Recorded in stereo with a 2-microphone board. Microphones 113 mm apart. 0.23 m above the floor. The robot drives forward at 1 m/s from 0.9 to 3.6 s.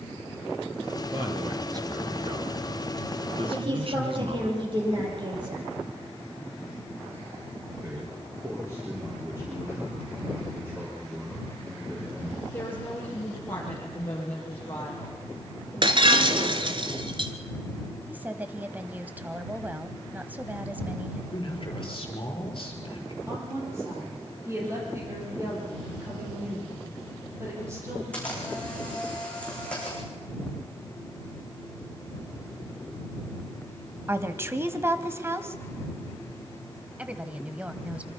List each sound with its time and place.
1.1 s a man speaking: 30° right (ahead or behind), 4.5 m; by 4.5 s 55° right (ahead or behind), 2.5 m
3.5 s a woman speaking: 45° right (ahead or behind), 7.5 m
7.8 s a man speaking: 20° right (ahead or behind), 5 m
12.5 s a woman speaking: 20° left (ahead or behind), 8 m
15.8 s breaking glass: 45° right (ahead or behind), 1.5 m
18.1 s a woman speaking: 15° right (ahead or behind), 1.1 m
21.3 s a man speaking: 50° left (ahead or behind), 4.5 m
23.3 s a woman speaking: 25° right (ahead or behind), 9 m
28.1 s a camera shutter: 10° left (ahead or behind), 7.5 m
34.1 s a woman speaking: 20° right (ahead or behind), 1.1 m
37.0 s a woman speaking: 10° right (ahead or behind), 1.1 m